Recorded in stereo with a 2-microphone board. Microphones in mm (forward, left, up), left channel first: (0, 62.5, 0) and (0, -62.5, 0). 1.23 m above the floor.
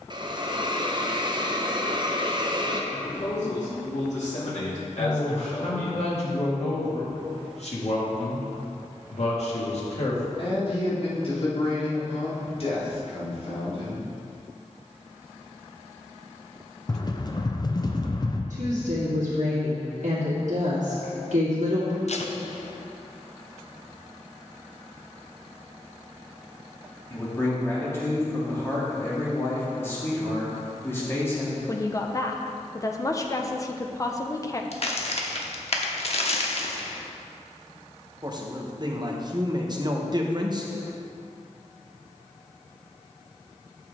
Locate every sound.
0.1 s a hiss: 40° right (ahead or behind), 0.7 m
2.9 s a man speaking: 70° left (ahead or behind), 3 m
5.0 s a man speaking: 60° left (ahead or behind), 2.0 m
10.4 s a man speaking: 50° left (ahead or behind), 2.5 m
16.9 s a rattle: 35° left (ahead or behind), 0.7 m
18.5 s a woman speaking: 80° right, 2 m
22.1 s tape being pulled: 60° left (ahead or behind), 0.6 m
27.1 s a man speaking: 20° left (ahead or behind), 3 m
31.7 s a woman speaking: 25° left (ahead or behind), 0.7 m
34.7 s a crack: 55° left (ahead or behind), 1.1 m
38.2 s a man speaking: 35° right (ahead or behind), 1.1 m